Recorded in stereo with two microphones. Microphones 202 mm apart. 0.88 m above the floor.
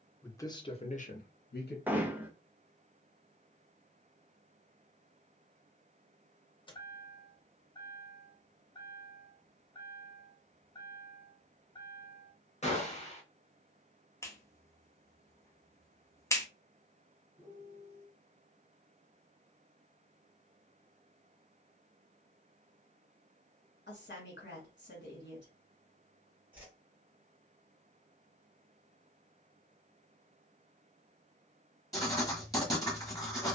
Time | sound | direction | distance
0.2 | a man speaking | 10° left (ahead or behind) | 0.7 m
1.9 | hammering | 10° right (ahead or behind) | 0.5 m
6.7 | a chime | 25° left (ahead or behind) | 0.7 m
12.6 | a gunshot | 35° left (ahead or behind) | 1.0 m
14.2 | a clap | 15° left (ahead or behind) | 0.6 m
17.4 | a piano | 10° right (ahead or behind) | 0.8 m
23.9 | a woman speaking | 60° left (ahead or behind) | 1.5 m
26.5 | a whoosh | 10° right (ahead or behind) | 1.5 m
31.9 | writing | 15° left (ahead or behind) | 1.0 m